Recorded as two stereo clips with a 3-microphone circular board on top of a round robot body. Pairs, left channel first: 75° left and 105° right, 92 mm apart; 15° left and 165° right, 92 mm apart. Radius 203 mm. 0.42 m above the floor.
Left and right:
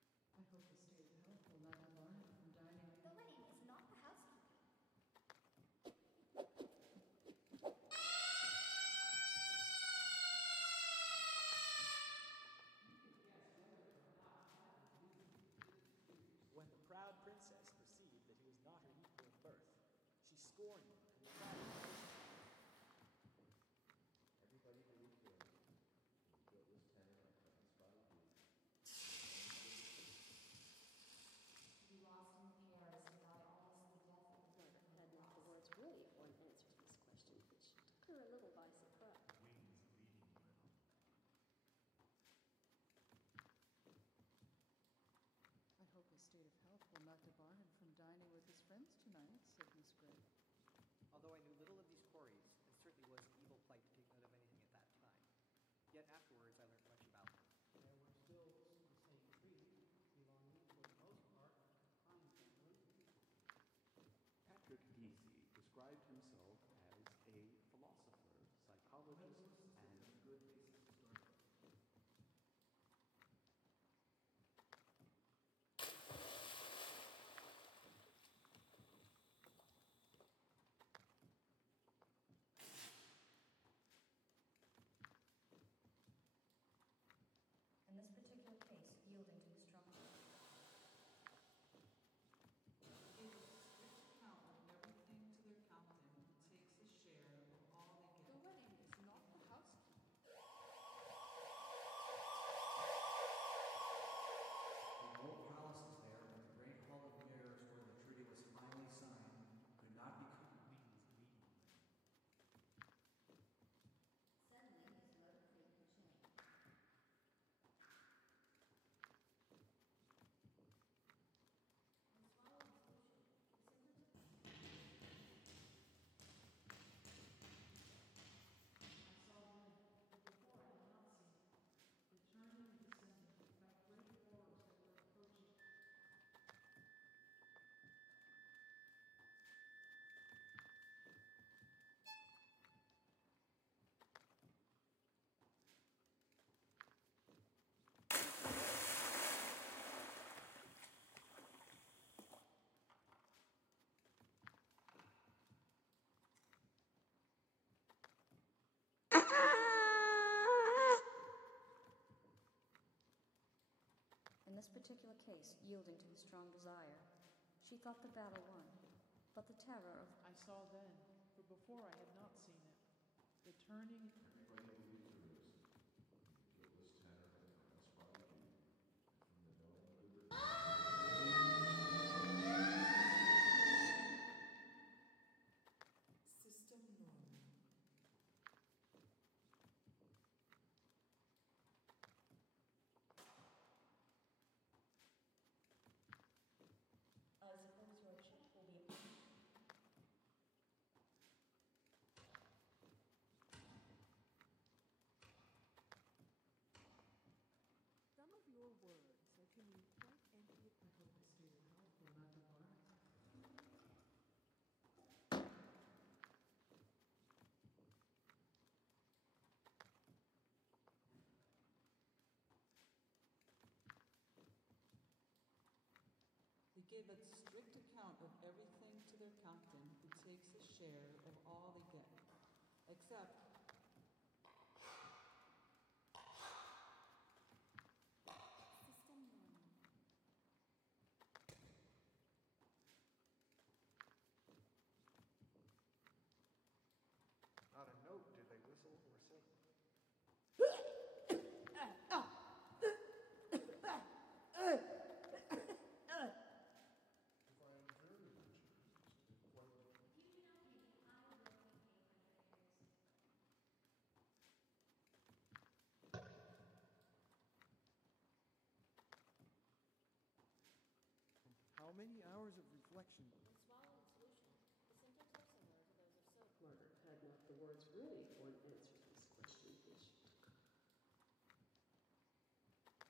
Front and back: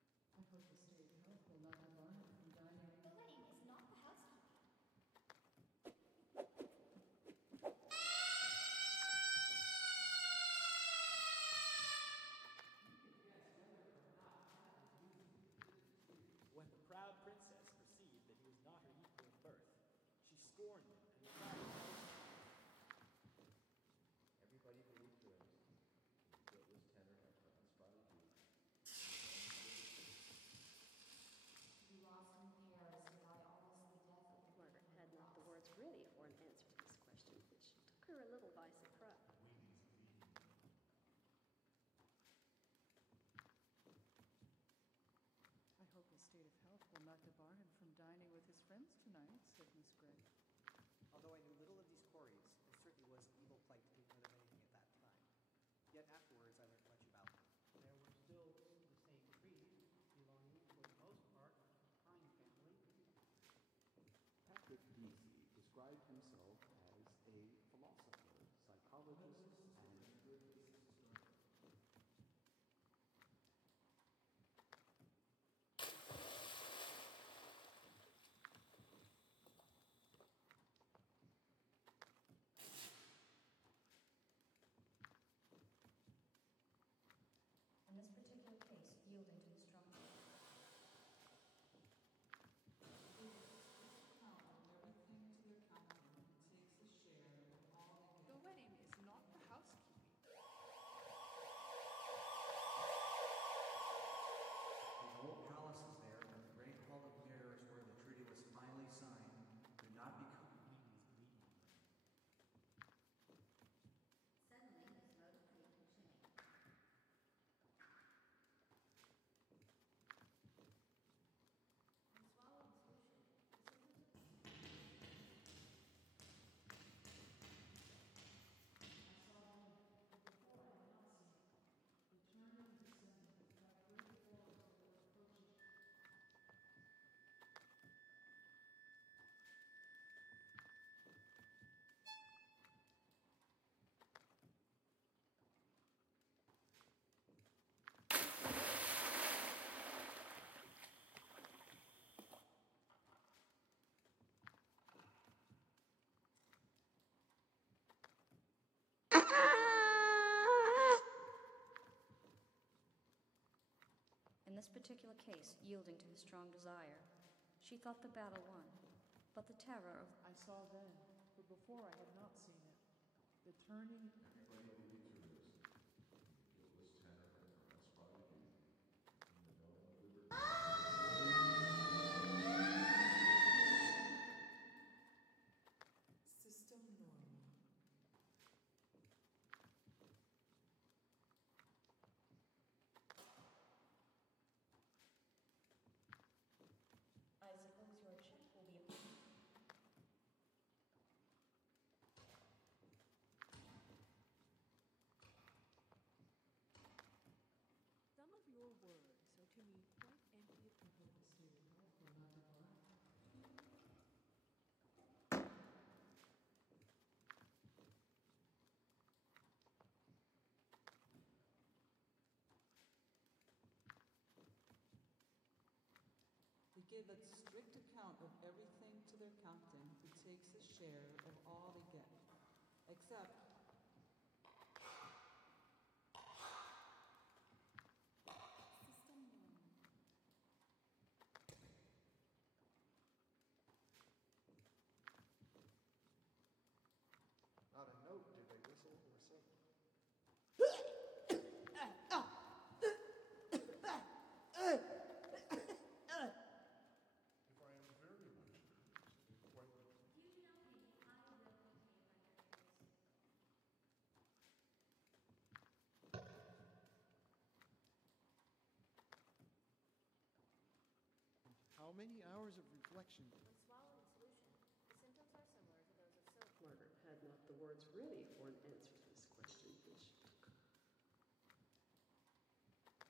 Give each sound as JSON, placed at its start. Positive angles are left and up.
{"t": 0.3, "sound": "a woman speaking", "azimuth_deg": 160, "distance_m": 3.5}
{"t": 3.0, "sound": "a woman speaking", "azimuth_deg": 10, "distance_m": 3.0}
{"t": 5.8, "sound": "a whoosh", "azimuth_deg": -105, "distance_m": 1.0}
{"t": 7.9, "sound": "a siren", "azimuth_deg": 110, "distance_m": 9.0}
{"t": 12.8, "sound": "a woman speaking", "azimuth_deg": 80, "distance_m": 8.0}
{"t": 16.5, "sound": "a man speaking", "azimuth_deg": -50, "distance_m": 2.0}
{"t": 21.2, "sound": "a splash", "azimuth_deg": 40, "distance_m": 7.0}
{"t": 24.4, "sound": "a man speaking", "azimuth_deg": 115, "distance_m": 2.5}
{"t": 28.9, "sound": "frying", "azimuth_deg": 120, "distance_m": 9.5}
{"t": 31.8, "sound": "a woman speaking", "azimuth_deg": 55, "distance_m": 5.5}
{"t": 34.6, "sound": "a woman speaking", "azimuth_deg": 95, "distance_m": 1.6}
{"t": 39.3, "sound": "a man speaking", "azimuth_deg": 0, "distance_m": 5.0}
{"t": 45.8, "sound": "a woman speaking", "azimuth_deg": 60, "distance_m": 1.2}
{"t": 51.1, "sound": "a man speaking", "azimuth_deg": -35, "distance_m": 1.7}
{"t": 57.8, "sound": "a man speaking", "azimuth_deg": 115, "distance_m": 3.5}
{"t": 64.5, "sound": "a man speaking", "azimuth_deg": 170, "distance_m": 1.6}
{"t": 69.1, "sound": "a man speaking", "azimuth_deg": 0, "distance_m": 7.0}
{"t": 75.8, "sound": "a splash", "azimuth_deg": 45, "distance_m": 1.0}
{"t": 82.6, "sound": "tearing paper", "azimuth_deg": 175, "distance_m": 3.5}
{"t": 87.9, "sound": "a woman speaking", "azimuth_deg": -40, "distance_m": 3.5}
{"t": 89.9, "sound": "sawing", "azimuth_deg": 80, "distance_m": 8.5}
{"t": 93.0, "sound": "a woman speaking", "azimuth_deg": -10, "distance_m": 7.5}
{"t": 98.3, "sound": "a woman speaking", "azimuth_deg": 100, "distance_m": 2.5}
{"t": 100.2, "sound": "a siren", "azimuth_deg": 50, "distance_m": 6.5}
{"t": 105.0, "sound": "a man speaking", "azimuth_deg": 115, "distance_m": 7.5}
{"t": 110.5, "sound": "a man speaking", "azimuth_deg": 175, "distance_m": 4.5}
{"t": 114.3, "sound": "a woman speaking", "azimuth_deg": 85, "distance_m": 8.0}
{"t": 116.4, "sound": "a whoosh", "azimuth_deg": 80, "distance_m": 9.5}
{"t": 122.1, "sound": "a woman speaking", "azimuth_deg": 110, "distance_m": 8.0}
{"t": 124.1, "sound": "writing", "azimuth_deg": 70, "distance_m": 9.5}
{"t": 129.0, "sound": "a woman speaking", "azimuth_deg": 5, "distance_m": 8.5}
{"t": 135.6, "sound": "a flute", "azimuth_deg": -35, "distance_m": 1.3}
{"t": 142.1, "sound": "a violin", "azimuth_deg": -140, "distance_m": 1.9}
{"t": 148.1, "sound": "a splash", "azimuth_deg": 125, "distance_m": 1.4}
{"t": 152.9, "sound": "a running tap", "azimuth_deg": -20, "distance_m": 3.5}
{"t": 159.1, "sound": "a scream", "azimuth_deg": 130, "distance_m": 0.8}
{"t": 164.5, "sound": "a woman speaking", "azimuth_deg": 110, "distance_m": 1.5}
{"t": 170.2, "sound": "a woman speaking", "azimuth_deg": 155, "distance_m": 1.5}
{"t": 174.2, "sound": "a man speaking", "azimuth_deg": 45, "distance_m": 6.0}
{"t": 180.3, "sound": "a siren", "azimuth_deg": 75, "distance_m": 2.0}
{"t": 186.3, "sound": "a woman speaking", "azimuth_deg": 60, "distance_m": 3.0}
{"t": 193.2, "sound": "a gunshot", "azimuth_deg": 170, "distance_m": 3.5}
{"t": 197.4, "sound": "a woman speaking", "azimuth_deg": -75, "distance_m": 2.5}
{"t": 198.9, "sound": "a snare drum", "azimuth_deg": 0, "distance_m": 5.0}
{"t": 202.2, "sound": "an alarm clock", "azimuth_deg": -20, "distance_m": 5.0}
{"t": 208.2, "sound": "a woman speaking", "azimuth_deg": -75, "distance_m": 1.3}
{"t": 210.8, "sound": "a woman speaking", "azimuth_deg": 5, "distance_m": 7.5}
{"t": 212.9, "sound": "a drawer", "azimuth_deg": 25, "distance_m": 3.0}
{"t": 215.3, "sound": "a door slam", "azimuth_deg": 65, "distance_m": 0.8}
{"t": 221.1, "sound": "an explosion", "azimuth_deg": 10, "distance_m": 4.5}
{"t": 226.8, "sound": "a woman speaking", "azimuth_deg": -130, "distance_m": 1.9}
{"t": 232.3, "sound": "writing", "azimuth_deg": 40, "distance_m": 7.0}
{"t": 238.7, "sound": "a woman speaking", "azimuth_deg": 5, "distance_m": 2.0}
{"t": 241.5, "sound": "hammering", "azimuth_deg": 0, "distance_m": 3.5}
{"t": 247.7, "sound": "a man speaking", "azimuth_deg": -175, "distance_m": 2.5}
{"t": 250.6, "sound": "a shout", "azimuth_deg": -70, "distance_m": 1.1}
{"t": 257.5, "sound": "a man speaking", "azimuth_deg": 90, "distance_m": 4.0}
{"t": 260.0, "sound": "a woman speaking", "azimuth_deg": 130, "distance_m": 9.0}
{"t": 266.1, "sound": "tapping", "azimuth_deg": -155, "distance_m": 1.8}
{"t": 271.4, "sound": "a man speaking", "azimuth_deg": 90, "distance_m": 0.8}
{"t": 273.4, "sound": "a woman speaking", "azimuth_deg": 75, "distance_m": 2.0}
{"t": 276.6, "sound": "a woman speaking", "azimuth_deg": 100, "distance_m": 2.0}
{"t": 279.5, "sound": "a cowbell", "azimuth_deg": 60, "distance_m": 4.5}